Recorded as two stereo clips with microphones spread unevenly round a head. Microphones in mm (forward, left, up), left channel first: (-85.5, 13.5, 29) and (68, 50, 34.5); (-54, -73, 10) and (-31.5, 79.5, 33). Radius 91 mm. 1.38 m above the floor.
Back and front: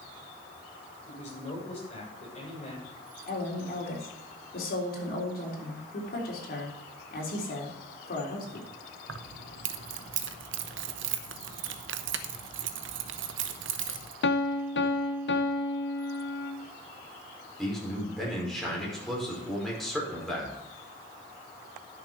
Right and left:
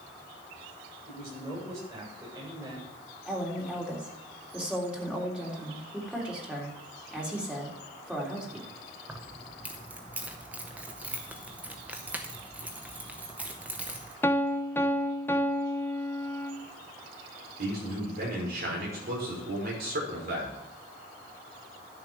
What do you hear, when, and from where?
1.1 s a man speaking: 140° left, 7 m
3.3 s a woman speaking: 165° left, 3.5 m
9.1 s keys jangling: 5° left, 0.6 m
14.2 s a piano: 175° right, 1.1 m
17.6 s a man speaking: 105° left, 5.5 m